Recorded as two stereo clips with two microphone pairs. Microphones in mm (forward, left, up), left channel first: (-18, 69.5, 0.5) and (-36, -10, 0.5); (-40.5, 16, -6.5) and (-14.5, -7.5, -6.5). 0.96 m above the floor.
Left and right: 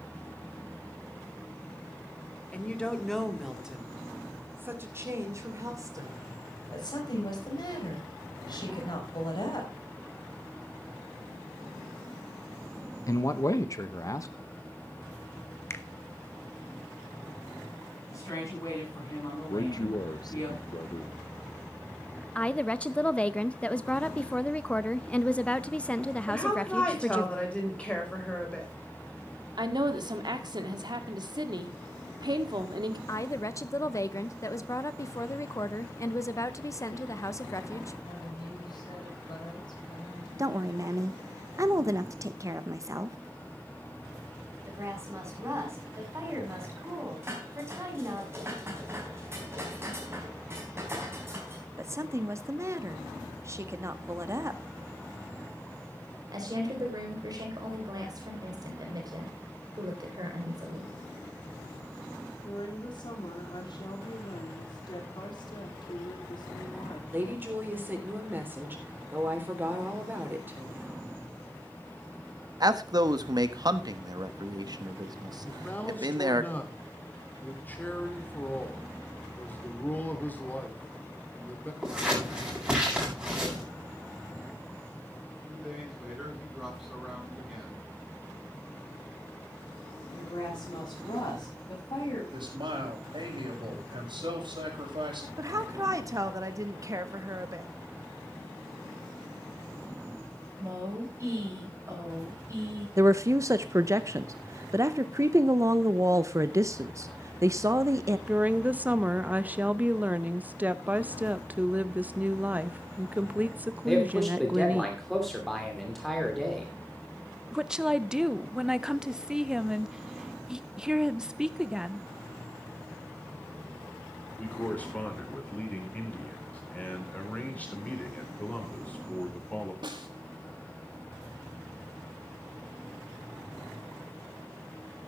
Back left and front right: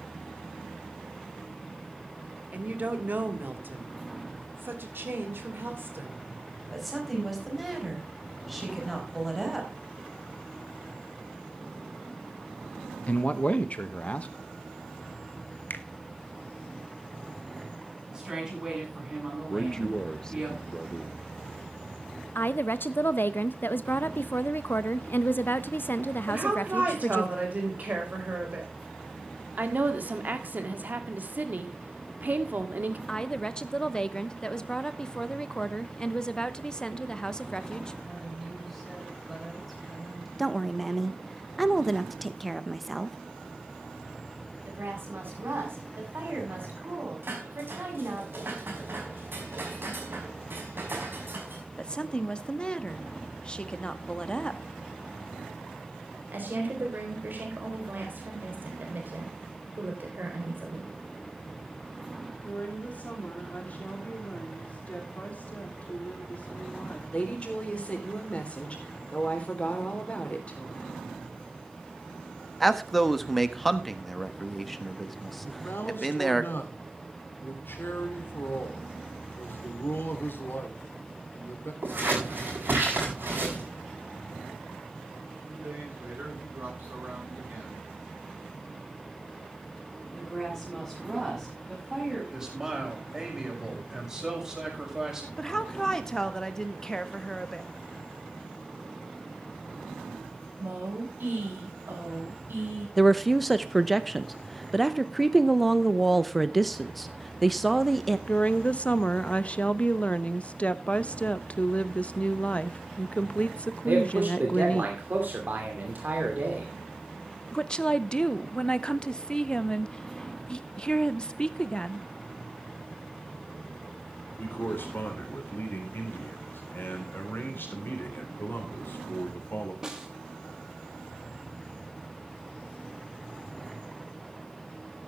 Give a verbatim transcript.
And you don't know Milton. Such a change from Helston. But something was the matter. She could not pull it up. In what way? Trigger asked. Stranger waited for him on the way. Right you are, yep. Brother. I, the wretched little vagrant that was brought up before the recorder and was about to be sent to the House of Refuge for... How could I tell that I didn't care for her a bit? I know that some accident has happened to Sydney. Painful and inc- I, the wretched little vagrant that was brought up before the recorder and was about to be sent to the House of Refuge. Don't worry, Mammy. I'm old enough to take care of myself. The grass must rust, the fire must cool, for time not... But something was the matter. She could not pull it up. As she entered the room, Grushenka only glanced for an instant at Mitya, who looked at her uneasily. During the summer, I shall be learning step by step to live this new life. Lady Julia sent you a message, though I forgot all about it. Ask those who make hunting their recreation or business. If in their with charity for all was the rule of his life. Two days later, he drops around again. The grass must rust. The fire is mild, amiable, and self-sacrificing. But how could I tell that I didn't care for her a bit? Mo E O E. There were few such projections, but after creeping along the wall for a distance, they saw the it. During the summer, I shall be learning step by step to live this new life in complete seclusion at Glenny. They pushed the deadline closer by an entire day. What shall I do when I come to see him and hear him speak again? We corresponded with leading Indians and arranged a meeting at Columbus for the following.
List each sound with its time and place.
2.5 s a woman speaking: 5° left, 1.9 m; by 6.3 s 60° right, 3 m
6.7 s a woman speaking: 50° left, 4 m
13.1 s a man speaking: 105° left, 1.0 m
15.7 s a finger snap: 130° left, 1.2 m
18.1 s a woman speaking: 30° left, 7 m
19.5 s a man speaking: 70° left, 0.8 m
22.4 s a woman speaking: 150° left, 0.5 m
26.3 s a woman speaking: straight ahead, 5 m
29.6 s a woman speaking: 75° right, 1.7 m
33.1 s a woman speaking: 85° left, 0.9 m
38.0 s a woman speaking: 50° left, 7.5 m
40.4 s a woman speaking: 135° right, 1.0 m
44.6 s a woman speaking: 45° right, 6.5 m
47.2 s dishes clattering: 45° right, 4.5 m
51.8 s a woman speaking: 160° right, 1.2 m
56.3 s a woman speaking: 70° right, 4 m
62.4 s a woman speaking: 95° left, 3 m
67.1 s a woman speaking: 170° right, 3.5 m
72.6 s a man speaking: 140° right, 1.2 m
75.4 s a man speaking: 145° left, 3 m
81.8 s scissors: 25° right, 9 m
85.3 s a man speaking: 15° right, 9 m
90.2 s a woman speaking: 40° left, 6 m
92.3 s a man speaking: 115° right, 6 m
95.4 s a woman speaking: 150° right, 1.3 m
100.6 s a woman speaking: 45° right, 5.5 m
103.0 s a woman speaking: 140° right, 0.7 m
108.3 s a woman speaking: 175° right, 0.8 m
113.9 s a man speaking: 10° right, 2.5 m
117.5 s a woman speaking: 175° left, 0.8 m
124.4 s a man speaking: 145° left, 3.5 m
129.8 s a snare drum: 115° right, 2.5 m